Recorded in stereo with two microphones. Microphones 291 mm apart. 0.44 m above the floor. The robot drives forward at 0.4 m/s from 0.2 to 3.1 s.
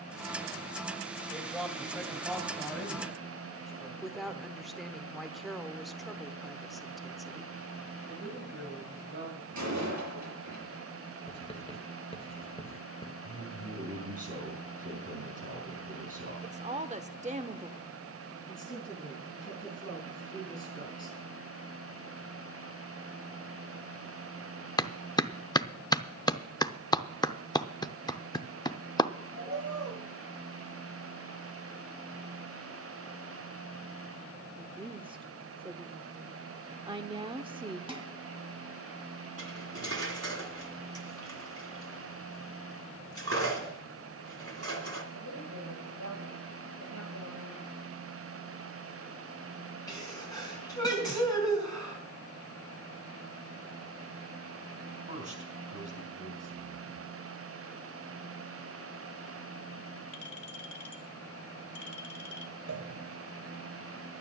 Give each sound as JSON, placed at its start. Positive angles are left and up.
{"t": 1.3, "sound": "a man speaking", "side_deg": 0, "distance_m": 2.0}
{"t": 4.0, "sound": "a woman speaking", "side_deg": 0, "distance_m": 0.9}
{"t": 8.1, "sound": "a woman speaking", "side_deg": -45, "distance_m": 3.0}
{"t": 9.5, "sound": "a door slam", "side_deg": -70, "distance_m": 6.5}
{"t": 11.3, "sound": "writing", "side_deg": 20, "distance_m": 1.7}
{"t": 13.2, "sound": "a man speaking", "side_deg": -30, "distance_m": 5.5}
{"t": 16.4, "sound": "a woman speaking", "side_deg": -25, "distance_m": 0.8}
{"t": 18.5, "sound": "a woman speaking", "side_deg": 15, "distance_m": 5.0}
{"t": 24.8, "sound": "a clap", "side_deg": 15, "distance_m": 0.5}
{"t": 29.4, "sound": "a bird", "side_deg": -25, "distance_m": 7.0}
{"t": 34.6, "sound": "a woman speaking", "side_deg": -15, "distance_m": 0.8}
{"t": 37.9, "sound": "dishes clattering", "side_deg": -15, "distance_m": 2.0}
{"t": 39.4, "sound": "cutlery clinking", "side_deg": -55, "distance_m": 2.0}
{"t": 45.1, "sound": "a woman speaking", "side_deg": -55, "distance_m": 10.0}
{"t": 49.9, "sound": "a sneeze", "side_deg": 15, "distance_m": 2.5}
{"t": 55.1, "sound": "a man speaking", "side_deg": -25, "distance_m": 4.0}
{"t": 60.1, "sound": "a clink", "side_deg": 55, "distance_m": 1.3}
{"t": 62.7, "sound": "a pop", "side_deg": -80, "distance_m": 0.8}